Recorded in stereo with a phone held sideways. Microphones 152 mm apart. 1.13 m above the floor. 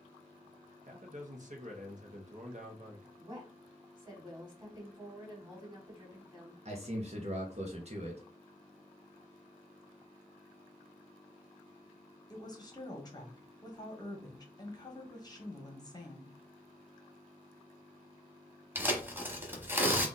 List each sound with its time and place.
0.9 s a man speaking: 55° right (ahead or behind), 0.9 m
3.2 s a woman speaking: 30° right (ahead or behind), 2.5 m
6.7 s a man speaking: 45° right (ahead or behind), 0.9 m
12.3 s a woman speaking: 25° left (ahead or behind), 1.3 m
18.8 s tearing paper: 15° right (ahead or behind), 1.0 m